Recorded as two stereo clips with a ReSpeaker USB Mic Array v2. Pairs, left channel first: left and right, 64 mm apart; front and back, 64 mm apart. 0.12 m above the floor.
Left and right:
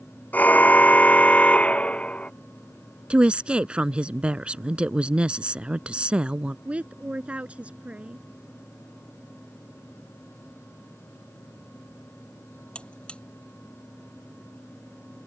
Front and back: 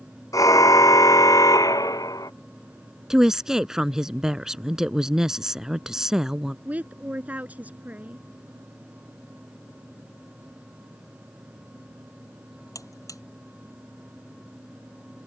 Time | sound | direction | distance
0.3 | a car horn | 25° left | ?
3.1 | a woman speaking | 115° right | ?
6.7 | a woman speaking | 140° right | ?
12.8 | a buzzer | 20° left | ?